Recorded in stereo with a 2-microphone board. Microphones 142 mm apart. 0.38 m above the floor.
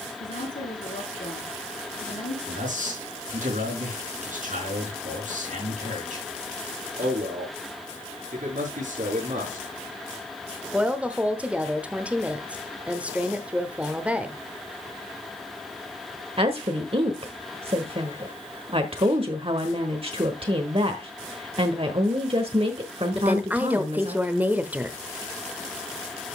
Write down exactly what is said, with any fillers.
Thus, interrub his child, horse, and carriage. Oh well. If it must be so, it must. Boil the whole together twenty minutes, then strain it through a flannel bag. As for the ink, said Fenrir, I told you how I managed to obtain that, and I only just make it from time to time. But then I don't think you are made of dirt.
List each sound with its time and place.
0.2 s a woman speaking: 75° left (ahead or behind), 5 m
2.5 s a man speaking: 75° right (ahead or behind), 6 m
7.0 s a man speaking: 80° right, 6 m
10.7 s a woman speaking: 10° right (ahead or behind), 1.1 m
16.4 s a woman speaking: 45° right (ahead or behind), 1.2 m
23.1 s a woman speaking: 15° right (ahead or behind), 0.9 m